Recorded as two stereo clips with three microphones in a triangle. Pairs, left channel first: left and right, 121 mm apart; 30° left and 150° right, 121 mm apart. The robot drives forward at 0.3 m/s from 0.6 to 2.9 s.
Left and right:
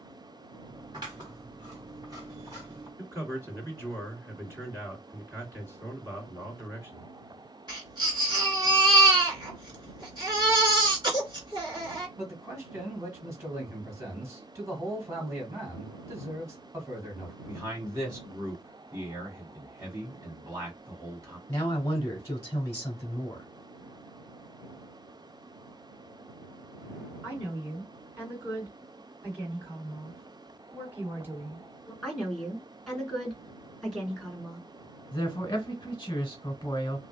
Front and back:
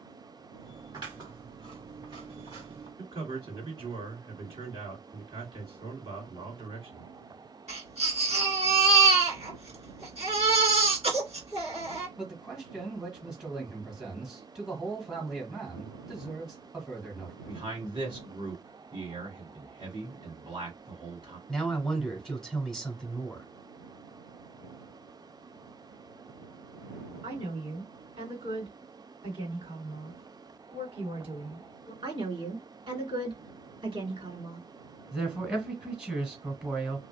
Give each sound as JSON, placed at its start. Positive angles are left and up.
{"t": 0.9, "sound": "scissors", "azimuth_deg": -120, "distance_m": 2.0}
{"t": 3.0, "sound": "a man speaking", "azimuth_deg": -150, "distance_m": 2.0}
{"t": 7.7, "sound": "a baby crying", "azimuth_deg": -135, "distance_m": 2.0}
{"t": 12.2, "sound": "a man speaking", "azimuth_deg": -70, "distance_m": 1.5}
{"t": 17.5, "sound": "a man speaking", "azimuth_deg": -140, "distance_m": 1.6}
{"t": 21.5, "sound": "a man speaking", "azimuth_deg": 110, "distance_m": 1.0}
{"t": 27.2, "sound": "a woman speaking", "azimuth_deg": -155, "distance_m": 2.5}
{"t": 32.0, "sound": "a woman speaking", "azimuth_deg": 180, "distance_m": 2.5}
{"t": 35.1, "sound": "a man speaking", "azimuth_deg": 130, "distance_m": 1.2}